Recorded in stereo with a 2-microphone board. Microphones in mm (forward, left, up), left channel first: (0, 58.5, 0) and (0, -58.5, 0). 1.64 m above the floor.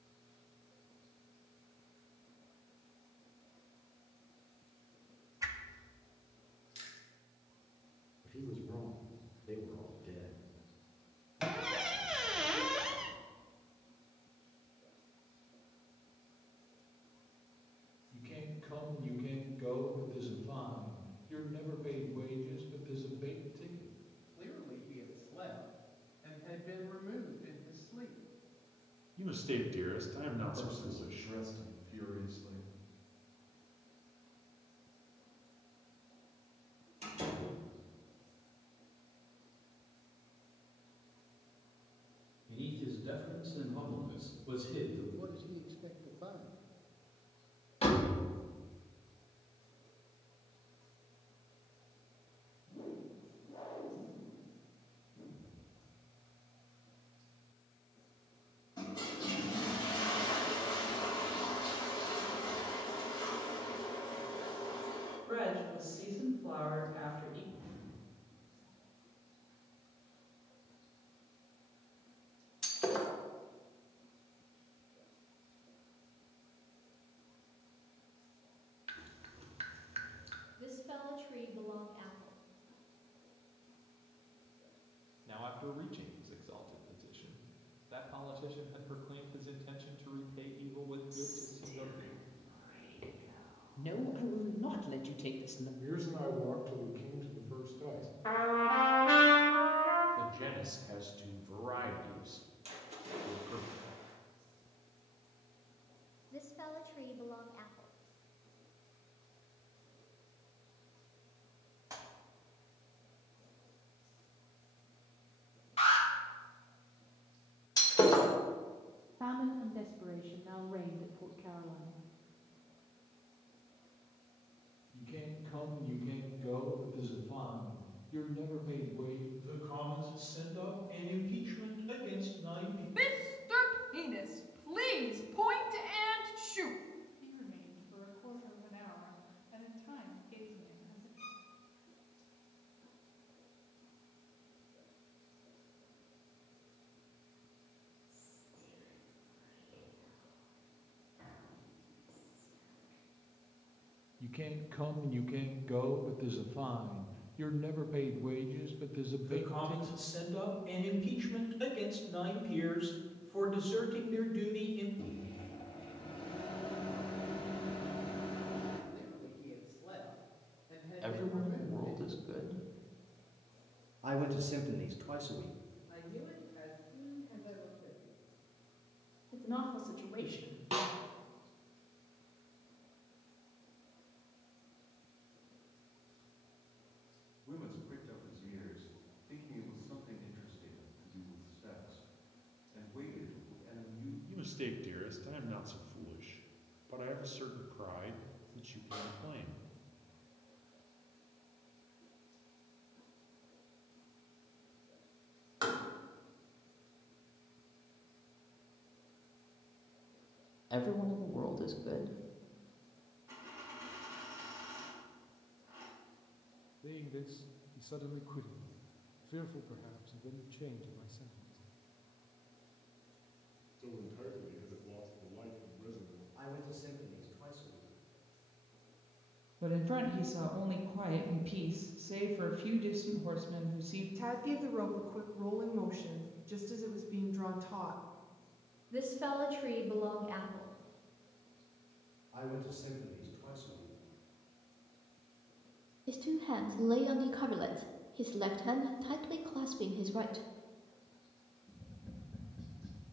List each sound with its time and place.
5.4 s a whoosh: 30° right (ahead or behind), 0.7 m
6.8 s chewing: 65° right (ahead or behind), 1.4 m
8.2 s a man speaking: 5° left (ahead or behind), 1.7 m
11.4 s a squeak: 5° right (ahead or behind), 0.5 m
18.1 s a man speaking: centre (ahead or behind), 2.5 m
24.4 s a woman speaking: 15° left (ahead or behind), 2.5 m
29.2 s a man speaking: 70° right (ahead or behind), 0.9 m
30.6 s a man speaking: 35° right (ahead or behind), 1.9 m
37.0 s a door slam: 80° right, 3 m
42.5 s a man speaking: 50° right (ahead or behind), 2 m
45.2 s a man speaking: 40° right (ahead or behind), 0.7 m
47.8 s a door slam: 55° left (ahead or behind), 1.2 m
52.7 s a whoosh: 45° left (ahead or behind), 0.9 m
58.8 s a toilet flushing: 35° left (ahead or behind), 1.4 m
65.3 s a woman speaking: 65° right (ahead or behind), 3.5 m
67.5 s an explosion: 20° right (ahead or behind), 3 m
72.6 s breaking glass: 5° left (ahead or behind), 1.4 m
78.9 s dripping: 60° right (ahead or behind), 0.7 m
80.6 s a woman speaking: 65° right (ahead or behind), 1.2 m
85.3 s a man speaking: 50° right (ahead or behind), 0.7 m
91.1 s whispering: 85° right, 1.2 m
93.8 s a woman speaking: 75° left (ahead or behind), 0.8 m
95.8 s a man speaking: 25° right (ahead or behind), 1.6 m
98.2 s a trumpet: 40° left (ahead or behind), 2.5 m
100.2 s a man speaking: 35° right (ahead or behind), 1.0 m
102.7 s a splash: 70° right (ahead or behind), 1.5 m
106.3 s a woman speaking: 25° left (ahead or behind), 0.5 m
111.9 s a pop: 30° right (ahead or behind), 0.8 m
115.8 s an alarm: 65° left (ahead or behind), 3.5 m
117.8 s breaking glass: 35° left (ahead or behind), 1.5 m
119.2 s a woman speaking: 25° right (ahead or behind), 0.6 m
124.9 s a man speaking: 65° left (ahead or behind), 3 m
129.4 s a man speaking: 50° right (ahead or behind), 2.5 m
133.0 s a shout: 5° right (ahead or behind), 0.7 m
137.2 s a woman speaking: 70° left (ahead or behind), 1.2 m
141.2 s a violin: 80° left, 0.9 m
148.1 s whispering: 30° right (ahead or behind), 2.5 m
154.2 s a man speaking: 15° right (ahead or behind), 0.6 m
159.2 s a man speaking: centre (ahead or behind), 2.0 m
165.0 s a microwave: 45° left (ahead or behind), 1.0 m
168.9 s a woman speaking: 45° left (ahead or behind), 1.4 m
171.0 s a woman speaking: 10° right (ahead or behind), 1.0 m
174.0 s a man speaking: 85° right, 0.6 m
175.9 s a man speaking: 80° left, 1.5 m
179.3 s a woman speaking: 35° left (ahead or behind), 1.1 m
180.7 s a snare drum: 65° right (ahead or behind), 0.9 m
187.4 s a man speaking: 25° right (ahead or behind), 2 m
194.3 s a man speaking: 80° right, 0.7 m
198.9 s a snare drum: 50° right (ahead or behind), 2.5 m
205.6 s tapping: 40° right (ahead or behind), 1.5 m
210.7 s a woman speaking: 40° left (ahead or behind), 0.7 m
213.3 s a dropped coin: 30° right (ahead or behind), 1.7 m
216.8 s a man speaking: 45° left (ahead or behind), 0.5 m
223.8 s a man speaking: 5° left (ahead or behind), 1.3 m
226.3 s a man speaking: 30° right (ahead or behind), 2 m
229.6 s a woman speaking: 60° right (ahead or behind), 0.7 m
234.2 s a woman speaking: 20° right (ahead or behind), 0.7 m
238.9 s a woman speaking: 15° right (ahead or behind), 1.2 m
242.3 s a man speaking: 75° right (ahead or behind), 2.5 m
246.1 s a woman speaking: 45° right (ahead or behind), 0.6 m
251.7 s tapping: 5° right (ahead or behind), 1.3 m